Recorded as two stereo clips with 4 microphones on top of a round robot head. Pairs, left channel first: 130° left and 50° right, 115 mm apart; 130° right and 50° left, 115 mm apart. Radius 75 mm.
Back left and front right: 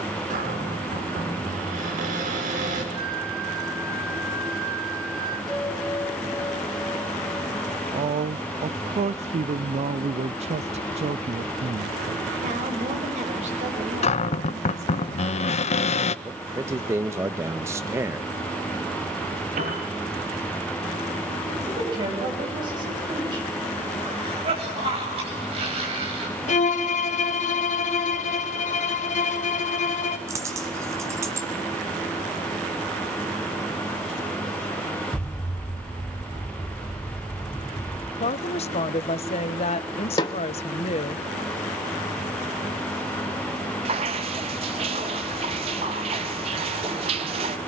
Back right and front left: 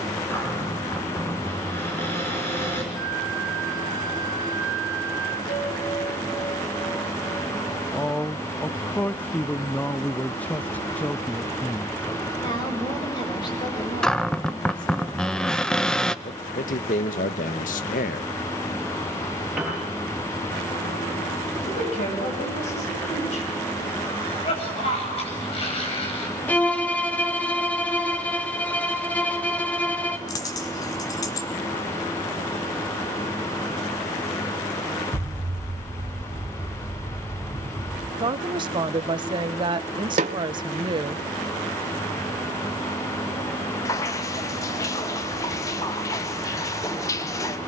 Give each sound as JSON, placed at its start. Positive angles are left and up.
{"t": 0.3, "sound": "a cupboard door", "azimuth_deg": -60, "distance_m": 6.0}
{"t": 2.9, "sound": "a flute", "azimuth_deg": -135, "distance_m": 8.5}
{"t": 5.5, "sound": "a bell", "azimuth_deg": -140, "distance_m": 8.0}
{"t": 7.9, "sound": "a man speaking", "azimuth_deg": -55, "distance_m": 0.5}
{"t": 12.4, "sound": "a woman speaking", "azimuth_deg": -75, "distance_m": 5.5}
{"t": 14.0, "sound": "a cupboard door", "azimuth_deg": 145, "distance_m": 0.8}
{"t": 16.2, "sound": "a man speaking", "azimuth_deg": -115, "distance_m": 1.2}
{"t": 19.6, "sound": "a piano", "azimuth_deg": -40, "distance_m": 8.0}
{"t": 21.6, "sound": "a woman speaking", "azimuth_deg": -100, "distance_m": 9.5}
{"t": 24.0, "sound": "a cough", "azimuth_deg": -90, "distance_m": 9.0}
{"t": 26.5, "sound": "a violin", "azimuth_deg": 150, "distance_m": 2.0}
{"t": 30.3, "sound": "a dropped coin", "azimuth_deg": -95, "distance_m": 1.3}
{"t": 35.1, "sound": "an explosion", "azimuth_deg": 45, "distance_m": 1.8}
{"t": 38.2, "sound": "a woman speaking", "azimuth_deg": 100, "distance_m": 1.2}
{"t": 40.2, "sound": "a snare drum", "azimuth_deg": 75, "distance_m": 1.1}
{"t": 43.9, "sound": "dripping", "azimuth_deg": -75, "distance_m": 0.7}